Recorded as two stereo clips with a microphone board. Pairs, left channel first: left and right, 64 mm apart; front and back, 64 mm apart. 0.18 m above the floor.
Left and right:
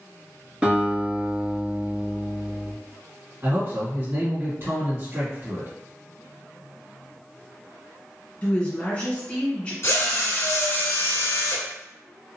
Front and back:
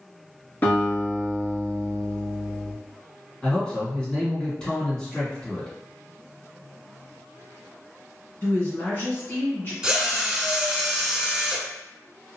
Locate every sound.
0.6 s a guitar: 30° right, 1.4 m
3.4 s a man speaking: 70° right, 1.7 m
8.4 s a woman speaking: 30° left, 1.9 m
9.8 s a drill: 110° left, 0.9 m